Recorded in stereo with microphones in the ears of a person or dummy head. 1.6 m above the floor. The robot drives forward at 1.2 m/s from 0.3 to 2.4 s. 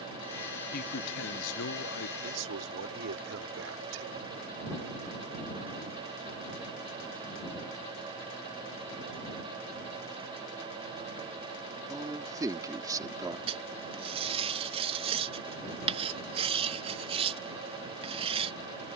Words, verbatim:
He pretends no likeness was what he had come back to. "Oh, thank you," said Dot.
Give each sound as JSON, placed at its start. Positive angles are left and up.
{"t": 0.7, "sound": "a man speaking", "side_deg": 60}
{"t": 2.2, "sound": "a man speaking", "side_deg": -80}
{"t": 11.9, "sound": "a man speaking", "side_deg": -10}
{"t": 13.5, "sound": "writing", "side_deg": -25}